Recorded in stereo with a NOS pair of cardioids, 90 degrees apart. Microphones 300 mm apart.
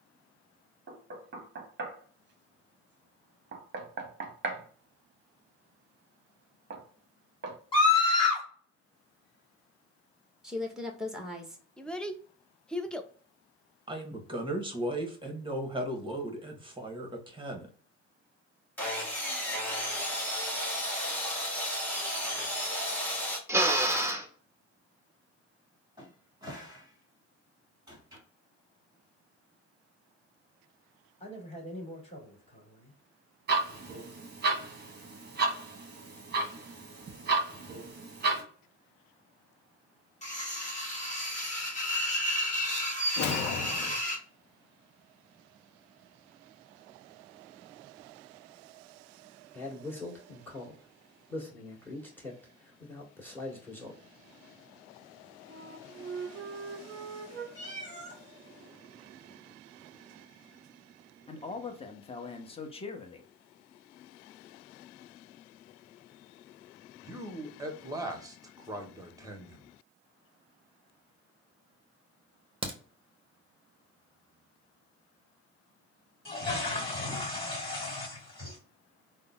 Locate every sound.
0.9 s knocking: 40° right, 0.8 m
7.7 s a scream: 15° left, 1.3 m
10.4 s a woman speaking: straight ahead, 0.9 m
11.8 s a child speaking: 5° left, 0.5 m
13.9 s a woman speaking: 15° right, 1.1 m
18.8 s sawing: 5° left, 1.2 m
23.5 s a drill: 10° right, 0.6 m
26.0 s a cupboard door: 15° right, 1.9 m
31.2 s a man speaking: 20° left, 1.9 m
33.5 s ticking: 35° right, 1.0 m
40.2 s cutlery clinking: 25° left, 1.4 m
43.2 s a whoosh: 65° left, 0.6 m
49.5 s a man speaking: 5° left, 1.7 m
55.5 s a flute: 45° right, 0.9 m
57.5 s a cat meowing: 35° left, 1.5 m
61.3 s a man speaking: 20° left, 0.8 m
67.0 s a man speaking: 10° right, 1.0 m
72.6 s a crack: 20° right, 0.8 m
76.2 s a toilet flushing: 20° left, 2 m